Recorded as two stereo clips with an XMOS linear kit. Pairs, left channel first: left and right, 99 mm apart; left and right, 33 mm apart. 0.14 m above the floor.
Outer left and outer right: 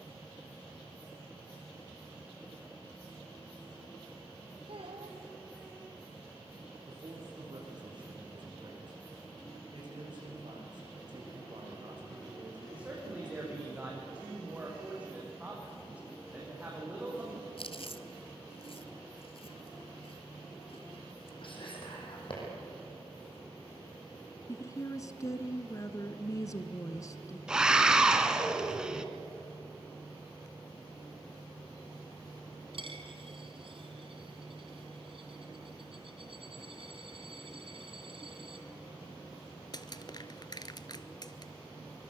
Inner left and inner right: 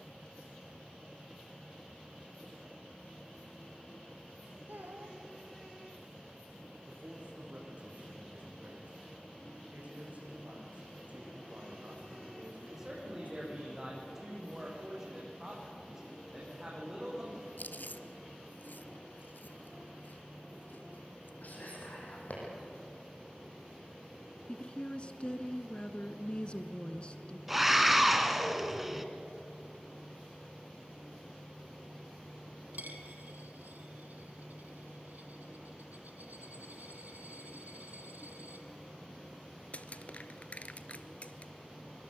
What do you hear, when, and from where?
4.7 s a child speaking: 65° right (ahead or behind), 3 m
6.8 s a man speaking: 45° right (ahead or behind), 8.5 m
12.7 s a man speaking: 10° right (ahead or behind), 7.5 m
17.6 s chewing: 65° left (ahead or behind), 0.8 m
21.4 s whispering: 55° left (ahead or behind), 7 m
24.5 s a woman speaking: 35° left (ahead or behind), 1.3 m
27.5 s a scream: 10° right (ahead or behind), 1.6 m
32.7 s a dropped coin: 60° right (ahead or behind), 1.7 m
39.7 s crushing: 45° left (ahead or behind), 0.9 m